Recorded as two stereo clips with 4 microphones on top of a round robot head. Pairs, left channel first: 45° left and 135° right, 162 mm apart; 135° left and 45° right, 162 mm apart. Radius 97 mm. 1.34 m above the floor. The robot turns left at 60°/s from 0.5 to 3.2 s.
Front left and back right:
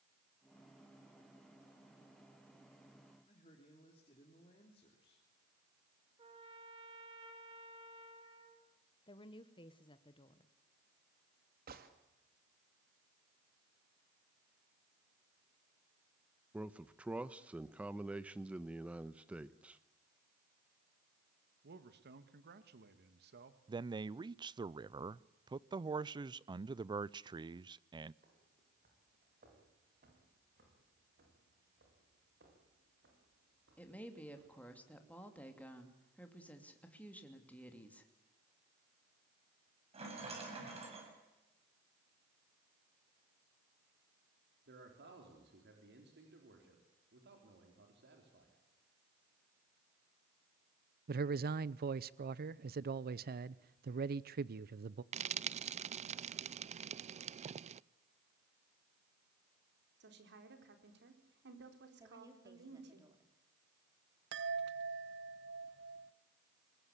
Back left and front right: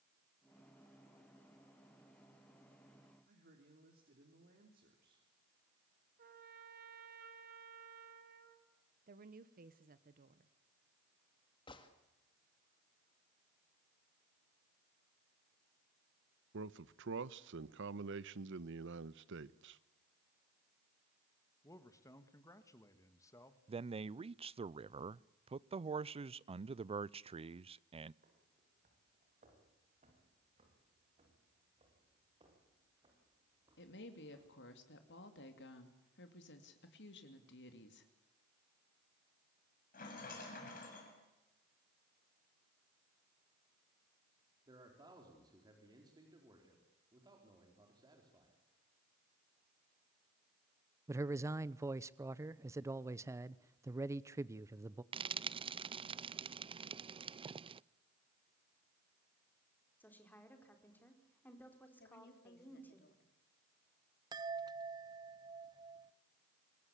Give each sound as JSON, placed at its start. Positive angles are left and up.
{"t": 3.3, "sound": "a man speaking", "azimuth_deg": -15, "distance_m": 3.5}
{"t": 6.2, "sound": "a trumpet", "azimuth_deg": -75, "distance_m": 2.5}
{"t": 9.1, "sound": "a woman speaking", "azimuth_deg": -15, "distance_m": 1.2}
{"t": 11.7, "sound": "a gunshot", "azimuth_deg": -165, "distance_m": 2.5}
{"t": 16.5, "sound": "a man speaking", "azimuth_deg": -50, "distance_m": 1.0}
{"t": 21.6, "sound": "a man speaking", "azimuth_deg": -155, "distance_m": 1.8}
{"t": 23.7, "sound": "a man speaking", "azimuth_deg": -85, "distance_m": 0.6}
{"t": 28.2, "sound": "footsteps", "azimuth_deg": -85, "distance_m": 7.5}
{"t": 33.8, "sound": "a woman speaking", "azimuth_deg": 125, "distance_m": 2.5}
{"t": 39.9, "sound": "a rattle", "azimuth_deg": 170, "distance_m": 7.5}
{"t": 44.7, "sound": "a man speaking", "azimuth_deg": -115, "distance_m": 4.0}
{"t": 51.1, "sound": "a man speaking", "azimuth_deg": -120, "distance_m": 0.7}
{"t": 55.1, "sound": "frying", "azimuth_deg": -100, "distance_m": 0.5}
{"t": 60.0, "sound": "a woman speaking", "azimuth_deg": -145, "distance_m": 4.5}
{"t": 62.0, "sound": "a woman speaking", "azimuth_deg": 155, "distance_m": 3.5}
{"t": 64.3, "sound": "a chime", "azimuth_deg": -115, "distance_m": 0.7}